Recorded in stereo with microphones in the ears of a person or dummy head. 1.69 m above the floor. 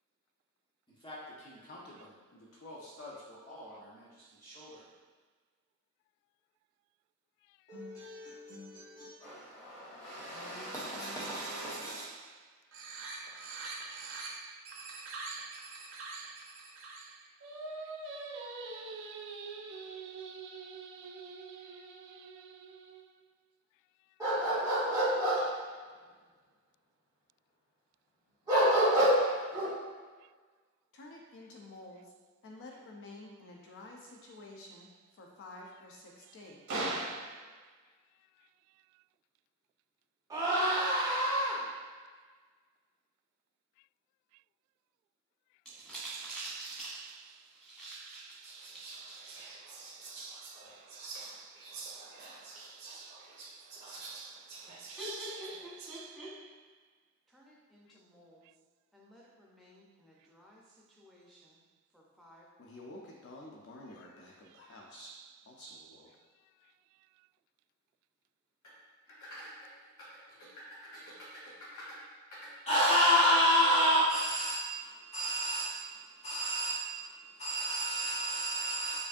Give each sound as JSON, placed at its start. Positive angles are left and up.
{"t": 0.9, "sound": "a man speaking", "side_deg": 30, "distance_m": 1.2}
{"t": 7.7, "sound": "a guitar", "side_deg": 35, "distance_m": 1.7}
{"t": 9.2, "sound": "a blender", "side_deg": 25, "distance_m": 1.2}
{"t": 10.7, "sound": "writing", "side_deg": 25, "distance_m": 0.7}
{"t": 12.7, "sound": "a bird", "side_deg": -75, "distance_m": 0.7}
{"t": 17.4, "sound": "singing", "side_deg": -55, "distance_m": 0.7}
{"t": 24.2, "sound": "a dog barking", "side_deg": -15, "distance_m": 1.7}
{"t": 30.9, "sound": "a woman speaking", "side_deg": 70, "distance_m": 0.6}
{"t": 36.7, "sound": "a door slam", "side_deg": -55, "distance_m": 1.0}
{"t": 40.3, "sound": "a scream", "side_deg": -20, "distance_m": 0.6}
{"t": 45.6, "sound": "crumpling", "side_deg": -5, "distance_m": 0.9}
{"t": 48.4, "sound": "whispering", "side_deg": -40, "distance_m": 0.7}
{"t": 55.0, "sound": "laughter", "side_deg": 0, "distance_m": 0.9}
{"t": 57.3, "sound": "a woman speaking", "side_deg": -10, "distance_m": 0.6}
{"t": 62.6, "sound": "a man speaking", "side_deg": 55, "distance_m": 0.6}
{"t": 68.6, "sound": "typing on a keyboard", "side_deg": 35, "distance_m": 1.8}
{"t": 72.7, "sound": "a scream", "side_deg": 45, "distance_m": 1.1}
{"t": 74.1, "sound": "a doorbell", "side_deg": 30, "distance_m": 0.6}